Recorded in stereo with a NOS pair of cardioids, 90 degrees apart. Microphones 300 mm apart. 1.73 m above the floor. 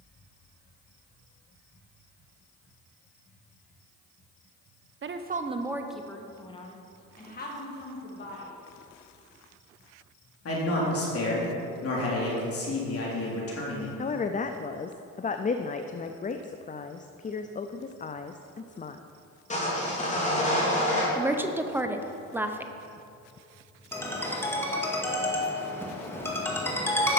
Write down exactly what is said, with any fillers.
Better film the morgue keeper, I went on, and have him come for the body. I had not despaired, nor had I yet conceived the idea of returning it. However that was, about midnight, to my great surprise, Peters opened his eyes and smiled. The merchant departed, laughing.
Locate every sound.
5.0 s a woman speaking: 45° right, 0.9 m; by 8.5 s 40° left, 2.5 m
10.4 s a man speaking: 50° left, 3.5 m
14.0 s a woman speaking: 25° left, 0.5 m
19.5 s sawing: 25° left, 3.5 m
21.1 s a woman speaking: 5° right, 1.0 m
23.9 s a ringtone: 10° left, 1.9 m